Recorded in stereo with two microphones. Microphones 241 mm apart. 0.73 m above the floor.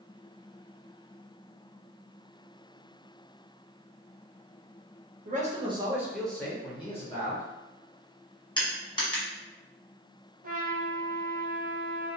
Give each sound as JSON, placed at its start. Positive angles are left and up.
{"t": 5.2, "sound": "a man speaking", "side_deg": -35, "distance_m": 0.8}
{"t": 8.6, "sound": "crushing", "side_deg": 20, "distance_m": 1.1}
{"t": 10.4, "sound": "a trumpet", "side_deg": -35, "distance_m": 0.6}